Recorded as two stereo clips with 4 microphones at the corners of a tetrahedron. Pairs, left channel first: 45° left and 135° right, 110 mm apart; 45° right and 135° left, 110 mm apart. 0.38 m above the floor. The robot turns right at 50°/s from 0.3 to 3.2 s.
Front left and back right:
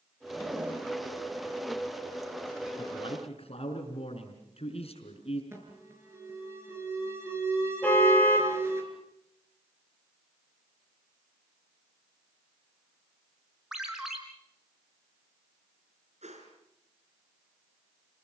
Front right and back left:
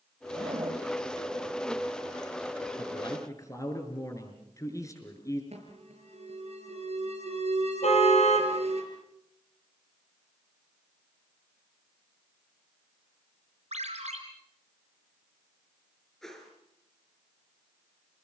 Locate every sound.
0.3 s a zipper: 135° left, 2 m; by 0.8 s 160° left, 2 m
2.8 s a man speaking: 5° right, 5.5 m; by 5.4 s 15° left, 5.5 m
5.5 s an alarm: 155° left, 5 m
7.8 s a car horn: 30° right, 4 m
13.7 s a ringtone: 140° left, 3.5 m
16.2 s a whoosh: 130° right, 4 m